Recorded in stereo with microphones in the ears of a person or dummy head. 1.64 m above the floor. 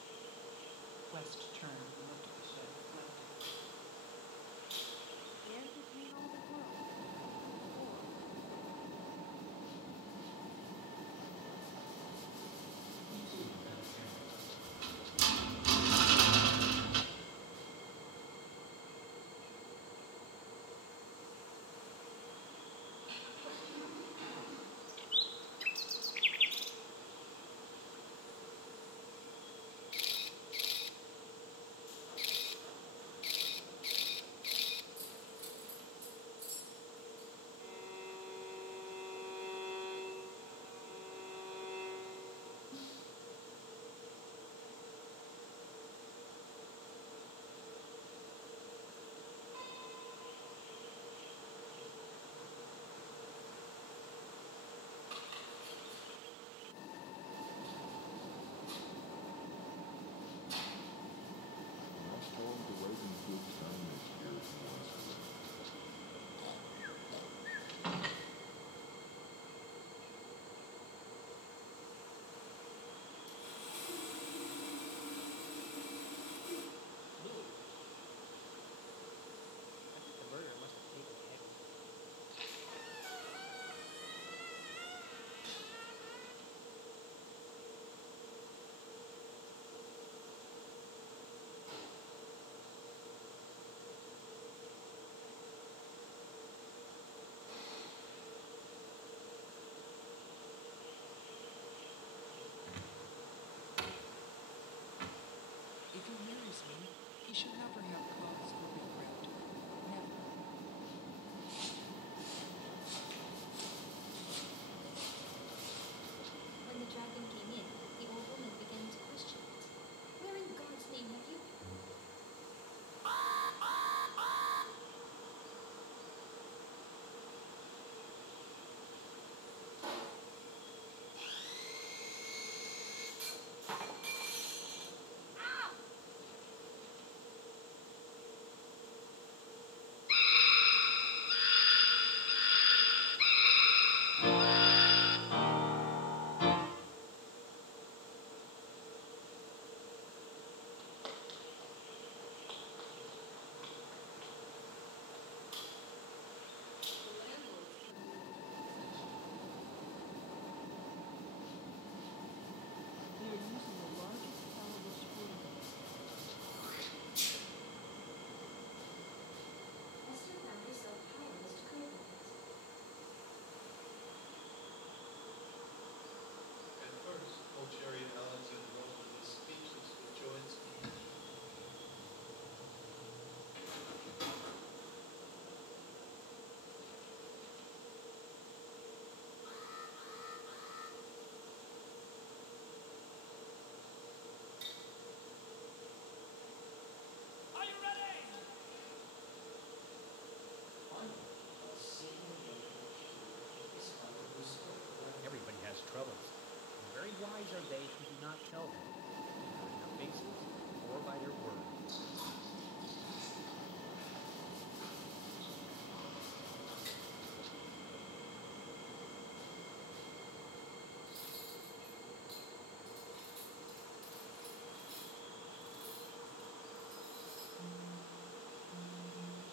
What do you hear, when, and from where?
1.1 s a woman speaking: 30° right (ahead or behind), 0.9 m; by 3.3 s 45° right (ahead or behind), 1.9 m
3.4 s a pop: 40° right (ahead or behind), 8.5 m
5.4 s a woman speaking: 50° left (ahead or behind), 0.9 m
13.1 s a man speaking: 50° right (ahead or behind), 7.5 m
14.7 s a rattle: 80° right, 1.0 m
22.9 s throat clearing: 30° right (ahead or behind), 3 m
24.9 s a bird: 15° left (ahead or behind), 0.7 m
29.9 s a camera shutter: 35° left (ahead or behind), 0.7 m
35.0 s keys jangling: 15° left (ahead or behind), 5.5 m
37.6 s a violin: 10° right (ahead or behind), 2.5 m
42.7 s a snare drum: 25° left (ahead or behind), 3 m
49.5 s a piano: 10° right (ahead or behind), 8.5 m
55.1 s chopping: 35° right (ahead or behind), 3.5 m
62.0 s a man speaking: 50° left (ahead or behind), 0.8 m
66.4 s snoring: 60° left (ahead or behind), 0.8 m
67.7 s a door slam: 5° right (ahead or behind), 1.5 m
73.3 s sawing: 60° left (ahead or behind), 2.5 m
77.2 s a man speaking: 50° left (ahead or behind), 1.7 m
80.0 s a man speaking: 35° left (ahead or behind), 0.6 m
82.2 s a squeak: 10° left (ahead or behind), 1.6 m
85.3 s a whoosh: 45° right (ahead or behind), 5 m
91.7 s an explosion: 40° right (ahead or behind), 5 m
97.5 s a gunshot: 30° right (ahead or behind), 7.5 m
102.7 s a cupboard door: 60° right (ahead or behind), 1.0 m
105.9 s a woman speaking: 60° left (ahead or behind), 1.0 m
111.5 s footsteps: centre (ahead or behind), 2 m; by 116.0 s 45° left (ahead or behind), 4.5 m
116.7 s a woman speaking: 25° left (ahead or behind), 1.7 m
121.6 s breathing: 15° right (ahead or behind), 1.8 m
123.0 s an alarm: 30° right (ahead or behind), 0.6 m
129.8 s a pop: 25° right (ahead or behind), 3.5 m
131.1 s a blender: 55° left (ahead or behind), 4 m
133.2 s a clunk: 10° right (ahead or behind), 0.6 m
135.4 s a shout: 10° right (ahead or behind), 0.9 m
140.1 s a scream: 60° left (ahead or behind), 1.9 m
144.2 s a piano: 70° left (ahead or behind), 3.5 m
150.8 s footsteps: centre (ahead or behind), 2.5 m
155.5 s a pop: 35° right (ahead or behind), 5 m
157.0 s a woman speaking: 40° left (ahead or behind), 3.5 m
163.2 s a woman speaking: 15° left (ahead or behind), 0.9 m
166.4 s throat clearing: 70° left (ahead or behind), 3 m
170.0 s a woman speaking: 60° left (ahead or behind), 4.5 m
176.8 s a man speaking: 65° left (ahead or behind), 6 m
180.7 s a bird: 30° left (ahead or behind), 2.5 m
183.5 s a rattle: 65° left (ahead or behind), 4.5 m
189.4 s an alarm: 65° left (ahead or behind), 3.5 m
194.6 s tapping: 55° right (ahead or behind), 2.5 m
197.5 s a shout: 55° left (ahead or behind), 1.0 m
200.9 s a man speaking: 40° left (ahead or behind), 5 m
205.2 s a man speaking: 10° right (ahead or behind), 0.9 m
211.9 s chewing: 20° left (ahead or behind), 7 m
216.8 s a finger snap: 50° left (ahead or behind), 5.5 m
221.1 s cutlery clinking: centre (ahead or behind), 4 m
227.6 s a phone buzzing: 25° left (ahead or behind), 2.5 m